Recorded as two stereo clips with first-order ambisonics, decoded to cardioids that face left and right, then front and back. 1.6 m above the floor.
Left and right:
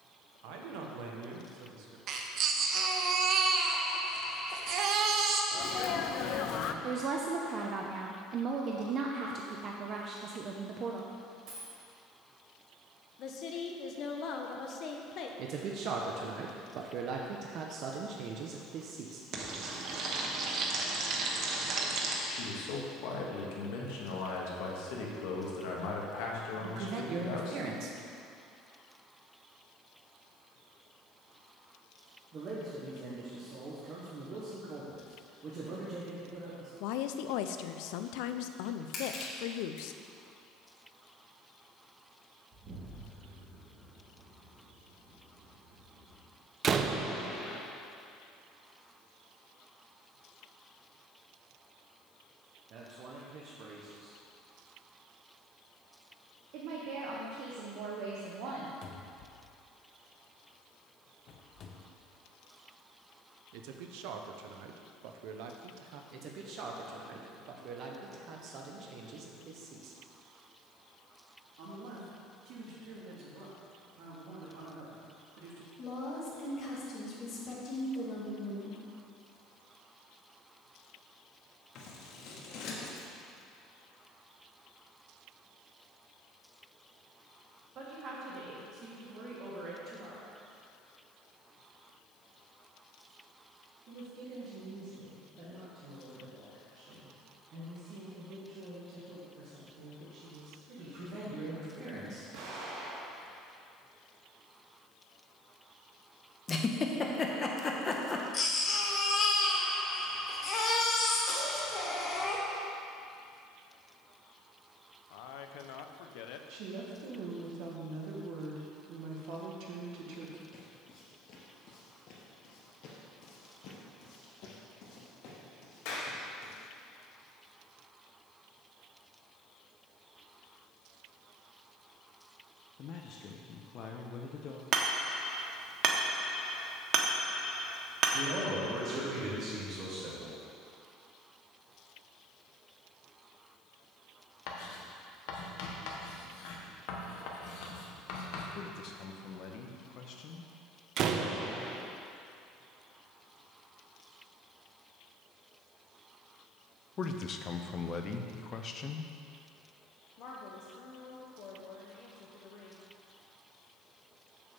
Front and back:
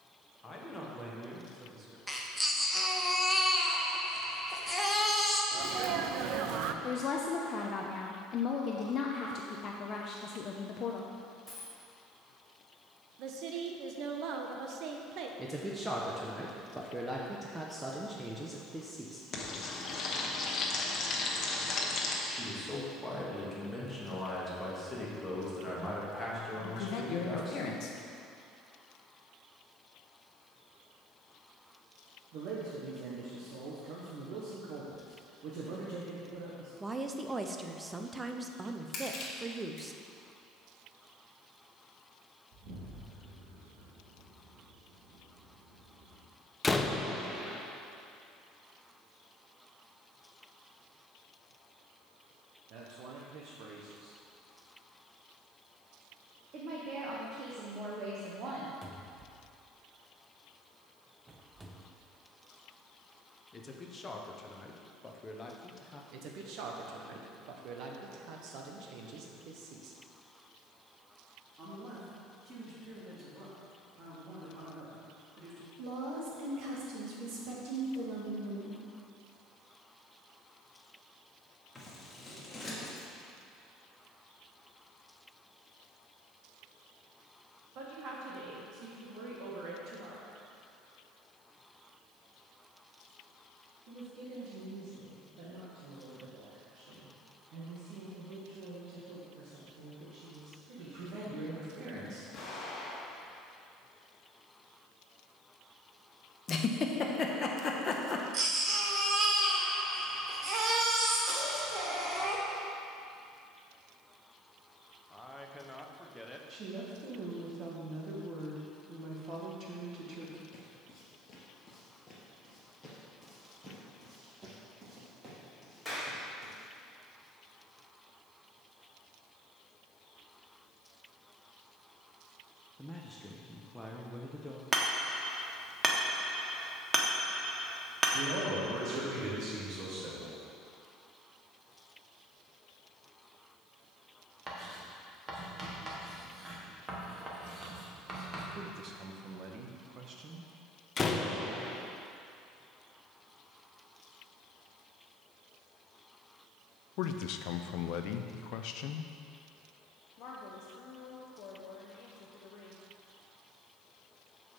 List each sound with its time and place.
0.4 s a man speaking: 75° right, 1.3 m; by 2.0 s 115° right, 1.5 m
2.1 s a baby crying: 90° right, 0.8 m
5.5 s a sneeze: 140° left, 0.5 m
6.8 s a woman speaking: 45° right, 0.6 m
11.5 s a dropped coin: 95° right, 2.5 m
13.2 s a woman speaking: 140° left, 0.9 m
15.4 s a man speaking: 100° right, 0.6 m
19.3 s frying: 55° right, 1.0 m
22.3 s a man speaking: 80° left, 1.6 m
26.6 s a man speaking: 45° right, 1.1 m
32.3 s a man speaking: 150° right, 1.3 m
36.8 s a woman speaking: 100° left, 0.5 m
38.9 s crushing: 40° left, 1.9 m
42.5 s an explosion: 155° right, 3.5 m
46.6 s a door slam: 70° right, 0.5 m
52.7 s a man speaking: 140° right, 0.9 m
56.5 s a woman speaking: 125° right, 1.1 m
58.8 s a cupboard door: 105° left, 0.6 m
63.5 s a man speaking: 75° right, 0.8 m
66.1 s a man speaking: 140° right, 1.2 m
71.6 s a man speaking: 110° right, 2.5 m
75.8 s a woman speaking: 150° left, 2.0 m
81.8 s scissors: 75° left, 1.3 m
87.8 s a woman speaking: 145° right, 2.5 m
93.9 s a woman speaking: 140° right, 1.8 m
100.8 s a man speaking: 135° right, 2 m
102.3 s an explosion: 60° right, 1.8 m
106.5 s a giggle: 35° left, 0.7 m
108.3 s a baby crying: 140° left, 1.6 m
115.1 s a man speaking: 85° left, 0.7 m
116.5 s a woman speaking: 125° right, 1.6 m
120.5 s footsteps: 40° left, 2 m; by 126.6 s 120° left, 3.5 m
125.8 s a clap: 85° left, 2 m
132.8 s a man speaking: 85° left, 0.6 m
134.7 s hammering: 110° right, 1.3 m
138.1 s a man speaking: 140° right, 2.5 m
144.5 s writing: 105° left, 1.3 m
148.6 s a man speaking: 130° left, 0.9 m
151.0 s a door slam: 65° right, 0.7 m
157.0 s a man speaking: 25° left, 0.6 m
160.2 s a woman speaking: 45° left, 0.9 m